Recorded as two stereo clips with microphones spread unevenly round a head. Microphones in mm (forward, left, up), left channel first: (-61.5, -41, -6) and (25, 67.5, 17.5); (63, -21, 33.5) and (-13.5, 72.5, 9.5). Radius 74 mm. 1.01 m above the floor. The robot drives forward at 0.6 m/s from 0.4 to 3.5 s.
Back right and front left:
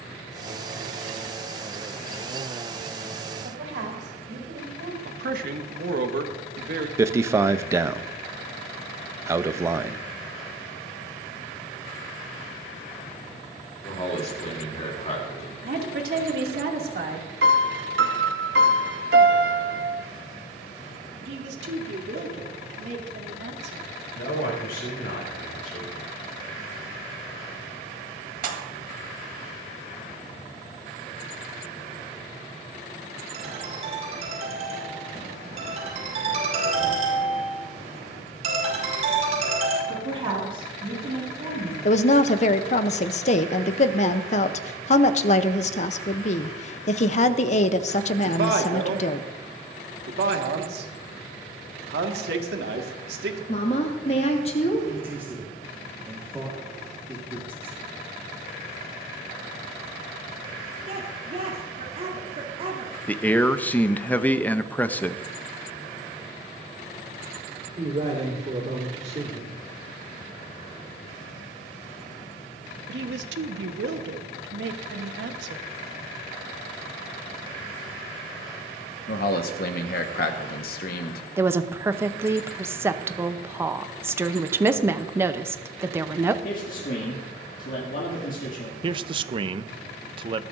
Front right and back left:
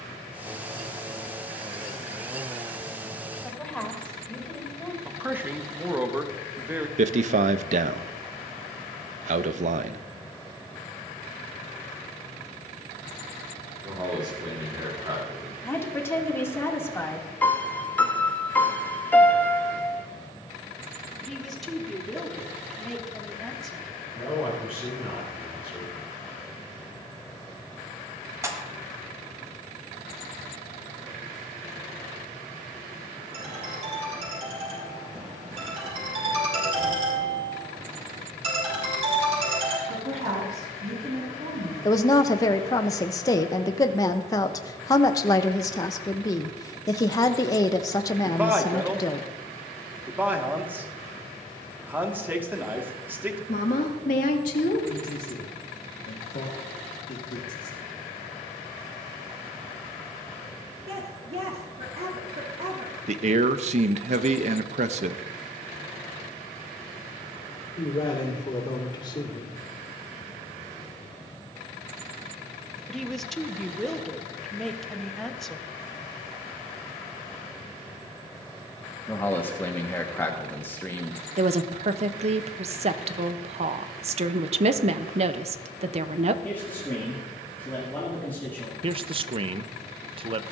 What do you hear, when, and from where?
3.4 s a woman speaking: 30° left, 3.5 m
5.0 s a man speaking: 65° left, 1.3 m
7.0 s a man speaking: 125° left, 0.6 m
13.8 s a man speaking: 170° right, 3 m
15.6 s a woman speaking: 20° left, 2.5 m
17.4 s a piano: 25° left, 1.0 m
21.2 s a woman speaking: 40° left, 2.5 m
24.1 s a man speaking: 150° right, 7.5 m
28.4 s a pop: 60° left, 1.7 m
33.3 s a ringtone: 95° left, 6 m
39.9 s a woman speaking: 105° left, 7 m
41.9 s a woman speaking: 120° right, 0.7 m
48.2 s a man speaking: 55° left, 1.8 m
53.5 s a woman speaking: 85° right, 1.8 m
54.9 s a man speaking: 30° right, 1.7 m
60.9 s a woman speaking: 100° left, 2.5 m
63.1 s a man speaking: 155° left, 0.6 m
67.8 s a man speaking: straight ahead, 3 m
72.9 s a woman speaking: 40° left, 1.1 m
79.1 s a man speaking: 130° right, 1.4 m
81.4 s a woman speaking: 130° left, 0.7 m
86.4 s a man speaking: 135° right, 2.5 m
88.8 s a man speaking: 110° left, 0.6 m